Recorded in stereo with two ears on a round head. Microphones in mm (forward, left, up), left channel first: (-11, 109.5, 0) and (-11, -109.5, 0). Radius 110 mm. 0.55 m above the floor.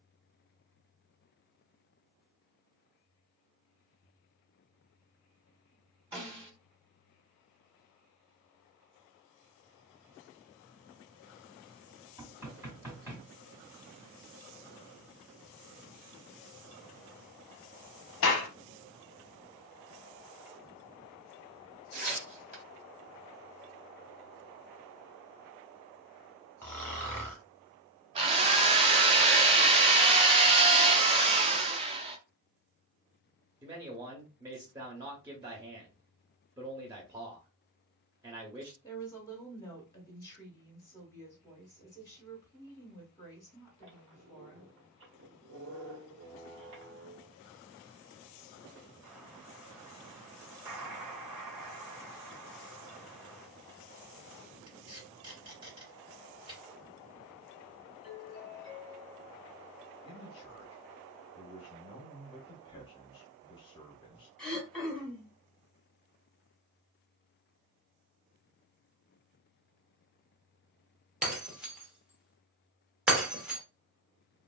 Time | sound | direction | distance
6.1 | a snare drum | 20° right (ahead or behind) | 2 m
12.2 | knocking | 15° right (ahead or behind) | 1.6 m
18.2 | a clap | 55° left (ahead or behind) | 0.7 m
21.9 | tearing paper | 30° right (ahead or behind) | 1.3 m
26.6 | snoring | 10° left (ahead or behind) | 1.2 m
28.1 | a drill | 25° right (ahead or behind) | 0.5 m
33.6 | a man speaking | 10° right (ahead or behind) | 0.7 m
38.8 | a woman speaking | 15° left (ahead or behind) | 0.8 m
43.8 | a squeak | 55° right (ahead or behind) | 1.2 m
49.0 | an explosion | 25° right (ahead or behind) | 1.9 m
54.7 | tape being pulled | 20° right (ahead or behind) | 1.8 m
58.0 | a doorbell | 25° left (ahead or behind) | 1.4 m
60.0 | a man speaking | 20° left (ahead or behind) | 0.8 m
64.4 | throat clearing | 5° left (ahead or behind) | 0.6 m
71.2 | breaking glass | 5° right (ahead or behind) | 0.9 m